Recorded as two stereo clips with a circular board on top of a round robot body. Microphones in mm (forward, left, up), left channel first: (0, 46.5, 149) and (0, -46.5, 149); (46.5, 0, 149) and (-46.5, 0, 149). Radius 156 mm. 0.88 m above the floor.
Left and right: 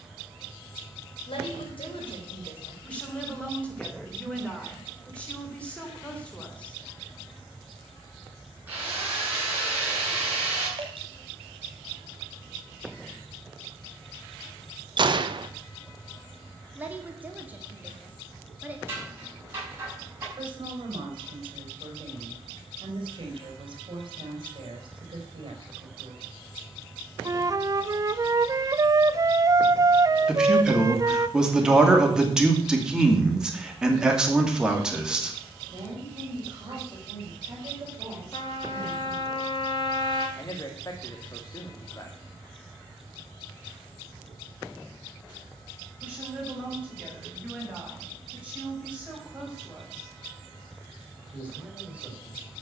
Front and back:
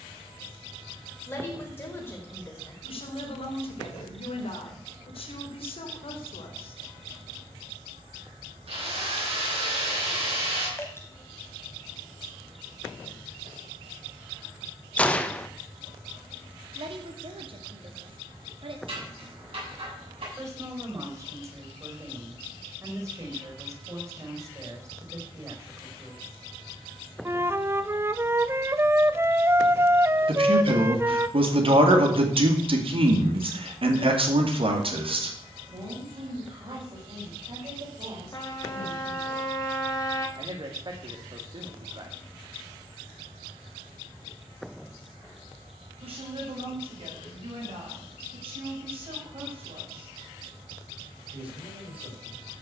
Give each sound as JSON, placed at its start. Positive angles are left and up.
{"t": 1.2, "sound": "a woman speaking", "azimuth_deg": 65, "distance_m": 4.5}
{"t": 2.8, "sound": "a woman speaking", "azimuth_deg": 10, "distance_m": 4.0}
{"t": 8.7, "sound": "a drill", "azimuth_deg": -160, "distance_m": 7.5}
{"t": 10.8, "sound": "dripping", "azimuth_deg": -65, "distance_m": 0.8}
{"t": 15.0, "sound": "a gunshot", "azimuth_deg": -75, "distance_m": 1.2}
{"t": 16.8, "sound": "a woman speaking", "azimuth_deg": -165, "distance_m": 3.0}
{"t": 18.9, "sound": "scissors", "azimuth_deg": -155, "distance_m": 7.0}
{"t": 20.4, "sound": "a woman speaking", "azimuth_deg": -125, "distance_m": 4.5}
{"t": 27.2, "sound": "a flute", "azimuth_deg": -125, "distance_m": 0.8}
{"t": 30.3, "sound": "a man speaking", "azimuth_deg": -170, "distance_m": 2.5}
{"t": 35.7, "sound": "a woman speaking", "azimuth_deg": -145, "distance_m": 6.0}
{"t": 38.3, "sound": "a trumpet", "azimuth_deg": 50, "distance_m": 2.5}
{"t": 40.4, "sound": "a man speaking", "azimuth_deg": 145, "distance_m": 2.0}
{"t": 46.0, "sound": "a woman speaking", "azimuth_deg": -165, "distance_m": 7.5}
{"t": 51.3, "sound": "a man speaking", "azimuth_deg": -165, "distance_m": 6.0}